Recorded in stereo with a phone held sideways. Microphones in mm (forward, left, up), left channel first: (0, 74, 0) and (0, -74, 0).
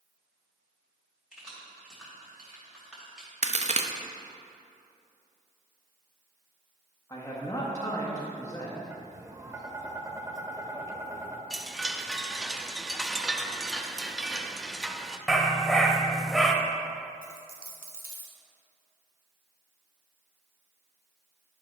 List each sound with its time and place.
1.3 s keys jangling: 5° right (ahead or behind), 3 m
3.4 s a crack: 50° right (ahead or behind), 0.7 m
7.1 s a man speaking: 25° left (ahead or behind), 1.5 m
8.9 s tapping: 20° right (ahead or behind), 0.9 m
11.5 s a chime: 5° right (ahead or behind), 0.6 m
15.3 s a dog barking: centre (ahead or behind), 0.9 m
17.2 s a dropped coin: 75° right (ahead or behind), 1.6 m